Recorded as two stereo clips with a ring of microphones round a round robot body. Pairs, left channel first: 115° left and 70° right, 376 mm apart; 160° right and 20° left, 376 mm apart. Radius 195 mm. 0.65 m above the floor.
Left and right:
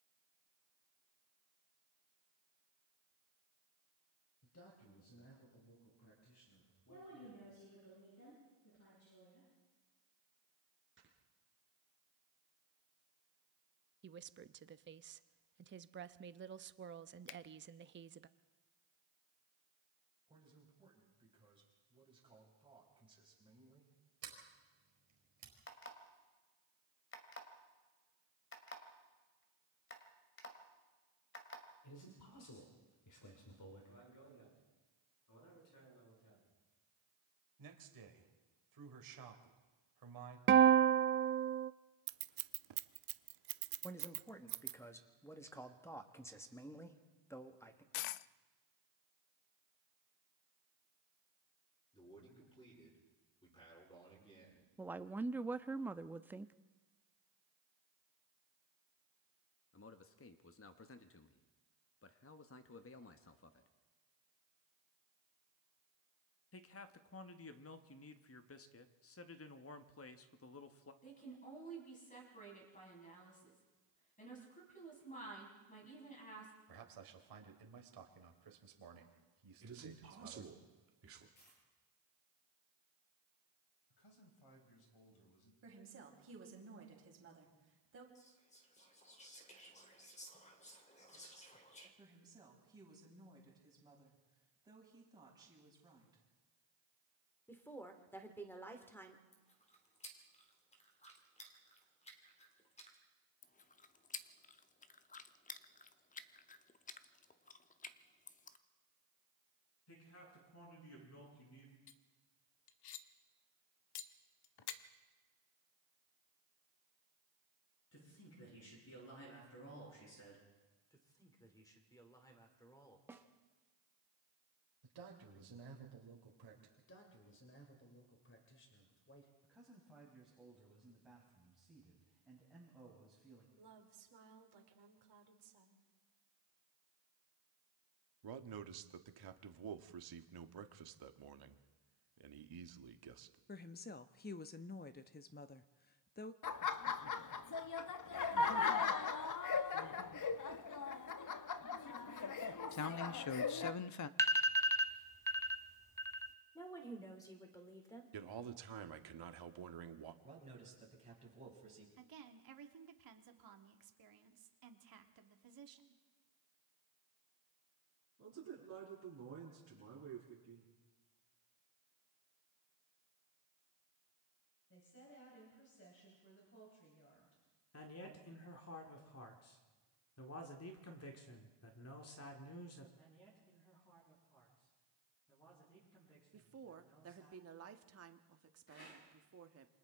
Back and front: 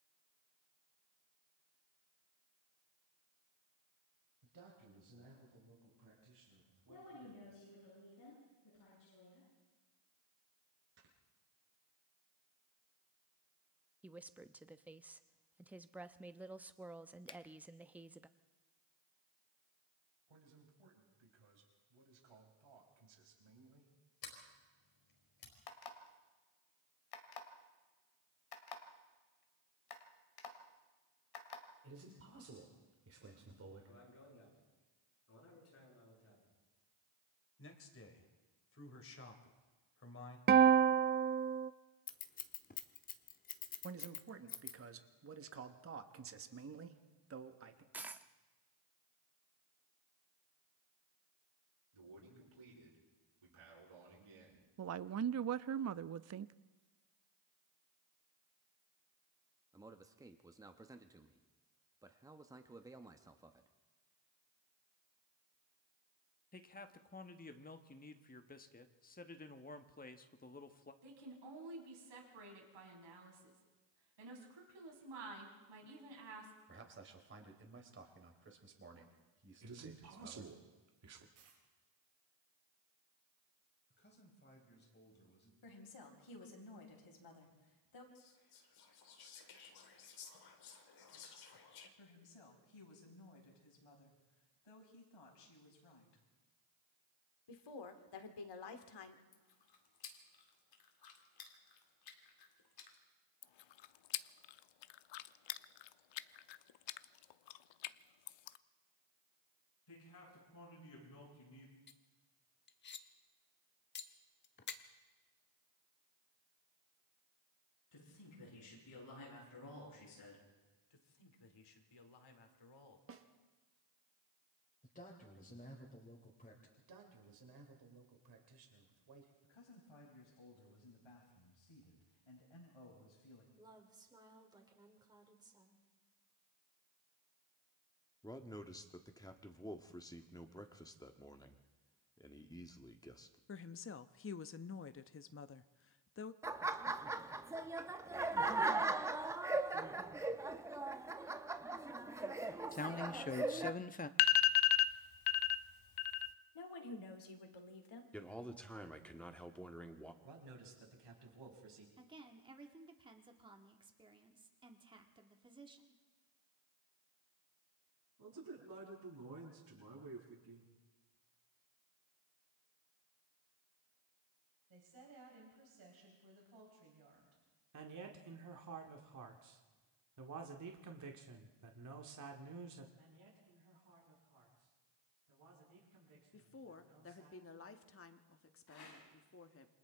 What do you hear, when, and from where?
4.4 s a man speaking: 60° left, 4 m; by 7.4 s 65° left, 6 m
6.9 s a woman speaking: 160° left, 10 m
11.0 s snoring: 5° right, 5 m
14.0 s a woman speaking: 60° right, 0.7 m
17.3 s a finger snap: 125° left, 0.6 m
20.3 s a man speaking: 10° left, 5 m
24.2 s a sliding door: 120° right, 4.5 m
25.7 s an alarm clock: 175° left, 1.9 m
31.8 s a man speaking: 75° left, 2.5 m
33.9 s a man speaking: 150° left, 10 m
37.6 s a man speaking: 100° right, 3 m
40.5 s a guitar: 25° right, 0.5 m
42.1 s scissors: 90° right, 0.8 m
43.8 s a man speaking: 35° left, 1.4 m
47.9 s a dropped coin: 110° left, 0.5 m
51.9 s a man speaking: 35° left, 9.5 m
54.8 s a woman speaking: 15° left, 0.6 m
59.7 s a man speaking: 95° left, 1.0 m
66.5 s a man speaking: 145° left, 1.2 m
71.0 s a woman speaking: 40° left, 5.5 m
76.7 s a man speaking: 35° right, 3.5 m
79.6 s a man speaking: 20° right, 1.9 m
81.3 s a dropped coin: 45° left, 6.5 m
83.9 s a man speaking: 140° left, 4.5 m
85.6 s a woman speaking: 125° right, 4.5 m
88.2 s whispering: 175° right, 3 m
92.0 s a woman speaking: 145° right, 6 m
97.5 s a woman speaking: 165° right, 2 m
99.3 s chewing: 175° right, 2.5 m
103.4 s chewing: 175° right, 0.6 m
109.9 s a man speaking: 165° left, 8 m
111.9 s cutlery clinking: 140° left, 0.9 m
117.9 s a man speaking: 165° left, 10 m
120.9 s a man speaking: 165° right, 2.5 m
123.1 s a snare drum: 10° left, 1.4 m
124.8 s a man speaking: 90° right, 3 m
126.8 s a man speaking: 55° left, 3 m
129.4 s a man speaking: 155° right, 4 m
133.6 s a woman speaking: 55° right, 3 m
138.2 s a man speaking: 80° right, 1.4 m
143.5 s a woman speaking: 165° left, 0.6 m
146.4 s laughter: 105° left, 0.9 m
152.7 s a man speaking: 140° left, 0.7 m
154.2 s an alarm: 165° right, 0.6 m
156.6 s a woman speaking: 165° right, 2.5 m
158.1 s a man speaking: 70° right, 1.5 m
160.2 s a man speaking: 5° left, 5.5 m
162.0 s a woman speaking: 55° right, 1.9 m
168.2 s a man speaking: 15° right, 7 m
174.7 s a woman speaking: 50° left, 4.5 m
177.7 s a man speaking: 65° left, 1.8 m
183.0 s a man speaking: 35° left, 8 m
186.3 s a woman speaking: 110° right, 1.4 m
188.7 s a rattle: straight behind, 6.5 m